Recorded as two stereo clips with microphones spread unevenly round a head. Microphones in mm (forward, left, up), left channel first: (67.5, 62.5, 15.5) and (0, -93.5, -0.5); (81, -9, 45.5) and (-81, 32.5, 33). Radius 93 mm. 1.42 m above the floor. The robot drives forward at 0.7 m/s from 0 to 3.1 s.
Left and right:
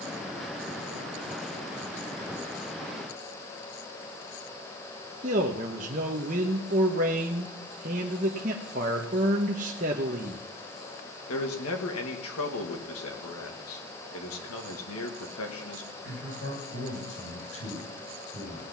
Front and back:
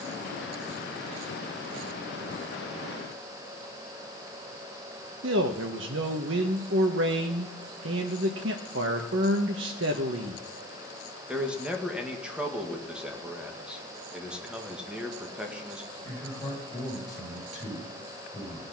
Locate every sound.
5.2 s a man speaking: 170° right, 1.0 m
11.3 s a man speaking: 80° left, 2 m
16.0 s a man speaking: 55° left, 7.5 m